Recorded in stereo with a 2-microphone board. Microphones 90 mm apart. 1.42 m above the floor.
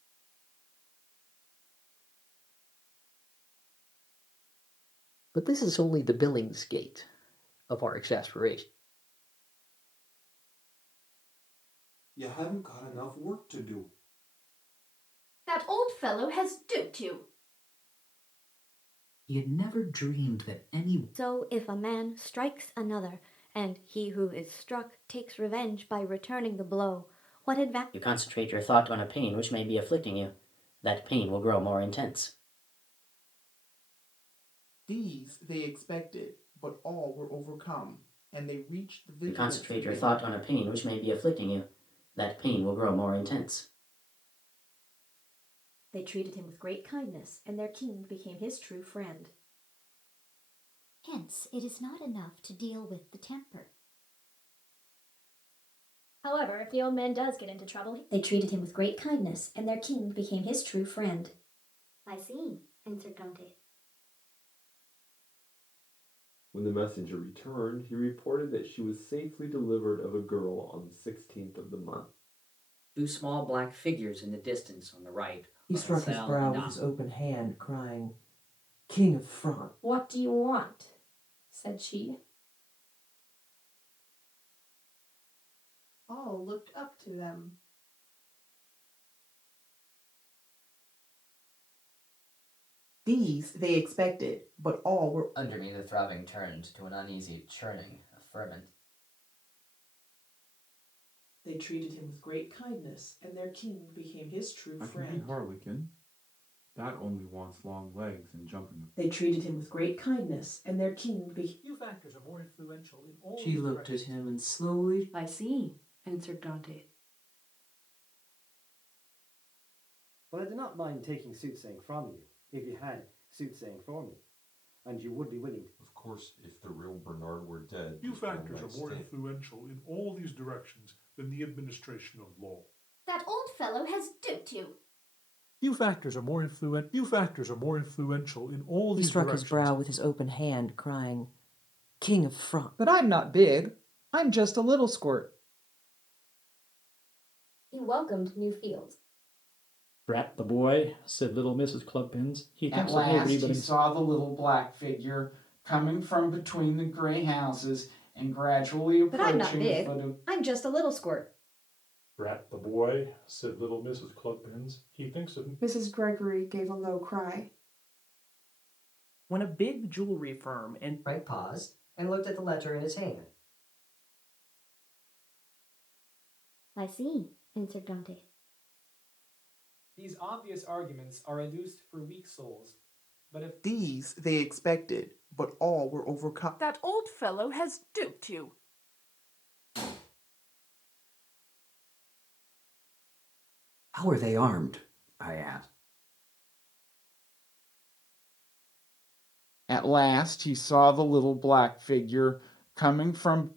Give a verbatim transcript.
But this is only the Billingsgate of our exasperation. You haven't got enough work to do. That old fellow has duped you. He had never dreamed that any... So if a man strikes another, and he who is struck takes revenge by returning the blow, what advantage... You concentrate your thought on a pain which may be afflicting you. That pain will grow more intense. These they expected, but all were overcome, and they reached the... You concentrate your thought on a pain which may be afflicting you. That pain will grow more intense. They treated him with great kindness, and their king became his true friend. Hence, it is not enough to deal with the temper. However, if the old man does get into trouble, they treated him with great kindness, and their king became his true friend. I see, answered Conte. When the messenger returned, he reported that she was safely delivered of a girl on the sixteenth of the month. Two small black figures in the distance on the right. He struck his brow with his open hand, crying, "King of France." "What do you want?" said she. All looked up to them. These they expected, but all were... Under me the throbbing turned to an uneasy churning, a ferment. They treated him with great kindness, and their king became his true I friend. I can be Harlequin. That only wants long legs and jumping. They treated him with great kindness, and their king became... Few factors are more influential in all... She looked at him and slowly... I see, answered Dante. Well, I do not mind taking soothsaying from you, if you had soothsaying for me, and you would be willing to. Of course, if the real Bernard were dead... Few factors are more stay. influential in all these directions than the administration of law. That old fellow has duped you. Few factors are more influential. Few factors are more influential in all these directions. He struck directions. his brow with his open hand, crying, "King of France." But I'm not big. I'm just a little squirt. He welcomed new fields. "Drat the boy," said little Missus Clubpins. He At last he but... saw the little black figure coming from between the grey houses and gradually approaching... But I'm not big. Of... I'm just a little squirt. "Drat the boy," said little Missus Clubpins. He thinks of... Missus Gregory gave a low cry. When a big jewelry firm and... Frank paused and looked at the letter in his hand. I see, answered Dante. These obvious arguments are adduced for weak souls, but if... These they expected, but all were overcome. That old fellow has duped you. How are they armed? I asked. At last he saw the little black figure coming from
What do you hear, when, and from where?
5.3 s a man speaking: 45° left (ahead or behind), 0.6 m
12.2 s a man speaking: 85° left, 2.5 m
15.5 s a woman speaking: 15° left (ahead or behind), 2.5 m
19.3 s a man speaking: 50° left (ahead or behind), 3 m
21.1 s a woman speaking: 15° left (ahead or behind), 0.9 m
27.9 s a man speaking: 75° left (ahead or behind), 1.2 m
34.9 s a woman speaking: 65° left (ahead or behind), 1.3 m
39.3 s a man speaking: 55° left (ahead or behind), 2 m
45.9 s a woman speaking: 20° right (ahead or behind), 1.4 m
51.0 s a woman speaking: 60° left (ahead or behind), 1.2 m
56.2 s a woman speaking: 60° left (ahead or behind), 1.6 m
58.1 s a woman speaking: 55° left (ahead or behind), 2.5 m
62.1 s a woman speaking: 15° right (ahead or behind), 2.5 m
66.5 s a man speaking: 65° left (ahead or behind), 1.6 m
73.0 s a man speaking: 5° right (ahead or behind), 2.5 m
75.7 s a woman speaking: 70° left (ahead or behind), 3.5 m
79.8 s a woman speaking: 80° left, 3.5 m
86.1 s a woman speaking: 70° left (ahead or behind), 5 m
93.1 s a woman speaking: 40° right (ahead or behind), 1.1 m
95.3 s a man speaking: 70° left (ahead or behind), 6 m
101.5 s a woman speaking: 80° left, 2.5 m
104.8 s a man speaking: 25° right (ahead or behind), 1.2 m
109.0 s a woman speaking: 35° left (ahead or behind), 2 m
111.6 s a man speaking: 65° left (ahead or behind), 5 m
113.4 s a woman speaking: 60° left (ahead or behind), 4.5 m
115.1 s a woman speaking: 5° right (ahead or behind), 2 m
120.3 s a man speaking: 50° right (ahead or behind), 1.2 m
125.8 s a man speaking: 75° left (ahead or behind), 6 m
128.0 s a man speaking: 20° left (ahead or behind), 1.6 m
133.1 s a woman speaking: 55° left (ahead or behind), 2.5 m
135.6 s a man speaking: 50° left (ahead or behind), 0.5 m
136.9 s a man speaking: 45° left (ahead or behind), 0.8 m
139.0 s a woman speaking: 55° left (ahead or behind), 0.5 m
142.8 s a woman speaking: 50° right (ahead or behind), 0.7 m
147.7 s a woman speaking: 55° left (ahead or behind), 4.5 m
150.1 s a man speaking: 65° left (ahead or behind), 0.9 m
152.7 s a woman speaking: 75° left (ahead or behind), 4 m
159.1 s a woman speaking: 10° left (ahead or behind), 1.8 m
162.2 s a man speaking: 85° left, 5 m
165.6 s a woman speaking: 40° right (ahead or behind), 1.5 m
169.3 s a woman speaking: 25° left (ahead or behind), 1.0 m
171.1 s a man speaking: 60° left (ahead or behind), 3.5 m
176.8 s a woman speaking: 60° left (ahead or behind), 0.7 m
180.0 s a man speaking: 15° right (ahead or behind), 3 m
183.6 s a woman speaking: 35° left (ahead or behind), 0.8 m
186.6 s a woman speaking: 25° left (ahead or behind), 0.6 m
189.8 s a gunshot: 85° left, 3 m
193.9 s a man speaking: 35° right (ahead or behind), 0.9 m
199.7 s a woman speaking: 50° left (ahead or behind), 0.6 m